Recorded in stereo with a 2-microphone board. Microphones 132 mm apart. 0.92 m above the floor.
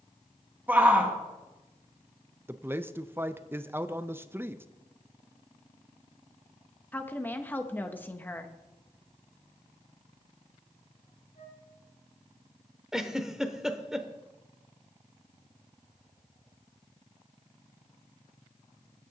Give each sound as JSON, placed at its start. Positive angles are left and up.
{"t": 0.7, "sound": "a shout", "side_deg": -15, "distance_m": 1.4}
{"t": 2.5, "sound": "a man speaking", "side_deg": -15, "distance_m": 0.5}
{"t": 6.9, "sound": "a woman speaking", "side_deg": 15, "distance_m": 0.9}
{"t": 11.3, "sound": "a flute", "side_deg": 85, "distance_m": 4.5}
{"t": 12.9, "sound": "a giggle", "side_deg": -5, "distance_m": 0.8}